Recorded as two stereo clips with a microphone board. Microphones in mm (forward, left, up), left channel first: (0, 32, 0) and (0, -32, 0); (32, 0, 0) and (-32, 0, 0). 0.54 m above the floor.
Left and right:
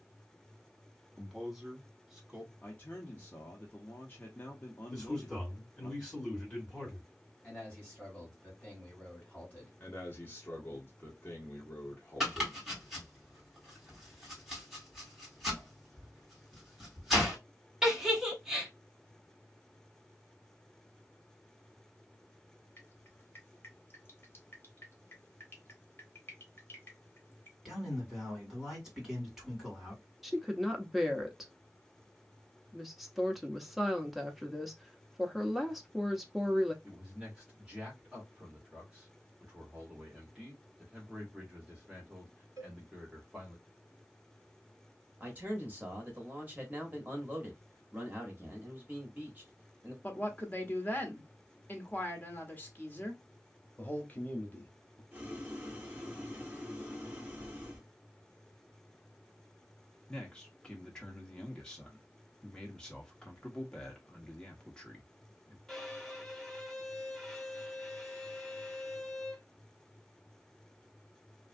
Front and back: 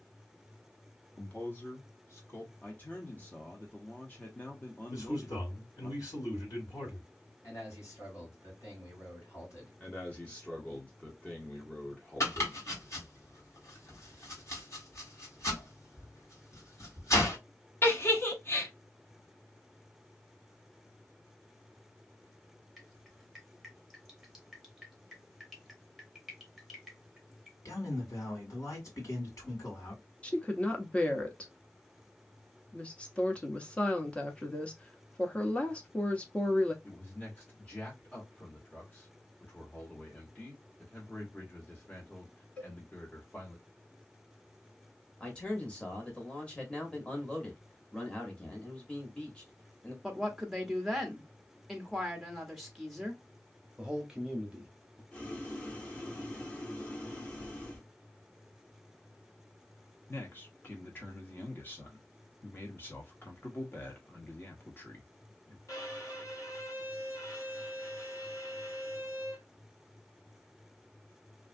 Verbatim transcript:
Composer, sculptor. I turned and saw that the launch had now been unloaded. This was done, and we saluted and parted. And as he struggled, the thing we rode halted. And as he struggled, the thing we rode halted. Down in the valley, the lights began to twinkle out. She could not bear it. Missus Thornton was silent after this, for her last words bore relation. It was next jacked up from the trucks, which were hauled away empty. The temporary bridge was dismantled, and the girder finally. I turned and saw that the launch had now been unloaded, run out again, and was being beached. And the but what could they do then? Inquired another skeezer. The whole community. Next came the turn of the youngest son, who made himself a comfortable bed under the apple tree.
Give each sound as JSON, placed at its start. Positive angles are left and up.
{"t": 1.2, "sound": "a man speaking", "azimuth_deg": 0, "distance_m": 0.9}
{"t": 2.6, "sound": "a man speaking", "azimuth_deg": 45, "distance_m": 0.7}
{"t": 4.9, "sound": "a man speaking", "azimuth_deg": 20, "distance_m": 2.0}
{"t": 7.4, "sound": "a man speaking", "azimuth_deg": 25, "distance_m": 2.0}
{"t": 9.8, "sound": "a man speaking", "azimuth_deg": 55, "distance_m": 1.0}
{"t": 12.2, "sound": "chopping", "azimuth_deg": 0, "distance_m": 1.6}
{"t": 17.8, "sound": "a giggle", "azimuth_deg": -15, "distance_m": 0.9}
{"t": 22.8, "sound": "dripping", "azimuth_deg": 90, "distance_m": 1.1}
{"t": 27.6, "sound": "a man speaking", "azimuth_deg": -5, "distance_m": 2.0}
{"t": 30.2, "sound": "a woman speaking", "azimuth_deg": -5, "distance_m": 0.6}
{"t": 36.8, "sound": "a man speaking", "azimuth_deg": -30, "distance_m": 1.4}
{"t": 42.6, "sound": "a cowbell", "azimuth_deg": -70, "distance_m": 1.2}
{"t": 45.2, "sound": "a man speaking", "azimuth_deg": -55, "distance_m": 1.3}
{"t": 50.0, "sound": "a woman speaking", "azimuth_deg": 95, "distance_m": 0.8}
{"t": 53.8, "sound": "a man speaking", "azimuth_deg": 115, "distance_m": 0.9}
{"t": 55.1, "sound": "boiling", "azimuth_deg": -45, "distance_m": 0.9}
{"t": 60.1, "sound": "a man speaking", "azimuth_deg": 20, "distance_m": 0.9}
{"t": 65.7, "sound": "a violin", "azimuth_deg": 10, "distance_m": 2.5}